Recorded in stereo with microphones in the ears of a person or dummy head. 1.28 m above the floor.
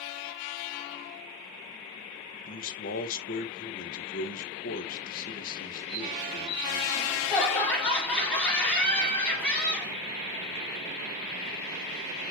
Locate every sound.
2.5 s a man speaking: 50° left (ahead or behind), 1.4 m
7.0 s laughter: 10° left (ahead or behind), 4 m